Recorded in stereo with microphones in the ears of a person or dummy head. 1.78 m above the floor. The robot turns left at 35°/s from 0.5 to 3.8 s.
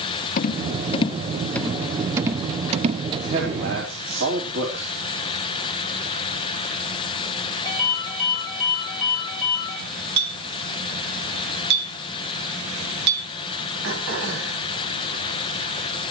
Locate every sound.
0.4 s a rattle: 45° left (ahead or behind), 0.6 m; by 3.0 s 40° right (ahead or behind), 0.6 m
3.1 s a man speaking: 35° right (ahead or behind), 4.5 m; by 4.8 s 60° right (ahead or behind), 4.5 m
7.7 s a ringtone: 25° left (ahead or behind), 5.5 m
10.2 s a clink: 65° right (ahead or behind), 2.5 m
13.8 s throat clearing: 70° right (ahead or behind), 5.5 m